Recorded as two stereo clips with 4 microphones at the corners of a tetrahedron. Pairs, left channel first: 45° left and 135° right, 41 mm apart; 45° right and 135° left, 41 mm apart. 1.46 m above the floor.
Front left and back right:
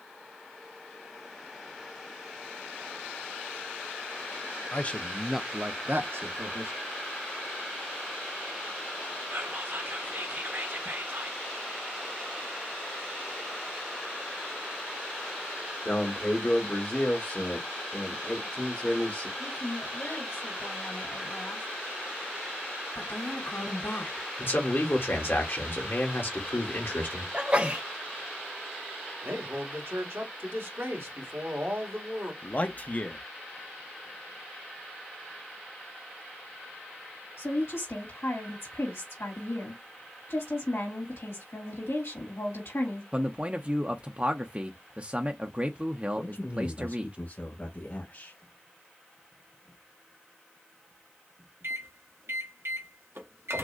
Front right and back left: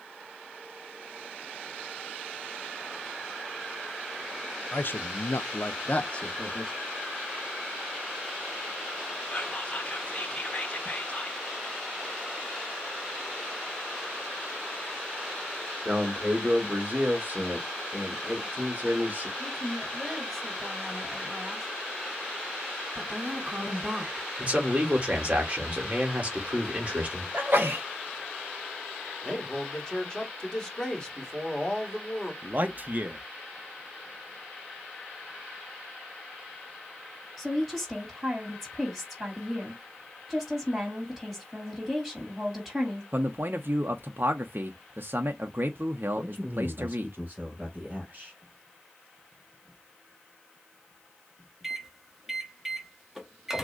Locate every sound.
4.7 s a man speaking: 5° right, 0.8 m; by 6.8 s 120° right, 1.2 m
9.3 s whispering: 100° right, 1.0 m
15.8 s a man speaking: 90° left, 1.2 m
19.4 s a woman speaking: 50° left, 3.5 m
22.9 s a woman speaking: 70° left, 3 m
24.4 s a man speaking: 75° left, 1.5 m
27.3 s a sneeze: 175° left, 0.9 m
29.2 s a man speaking: 120° right, 1.7 m
32.4 s a man speaking: 90° left, 0.8 m
37.4 s a woman speaking: 50° left, 3.5 m
43.1 s a man speaking: 170° left, 0.5 m
46.2 s a man speaking: 85° left, 2 m
51.6 s a microwave: 140° right, 1.0 m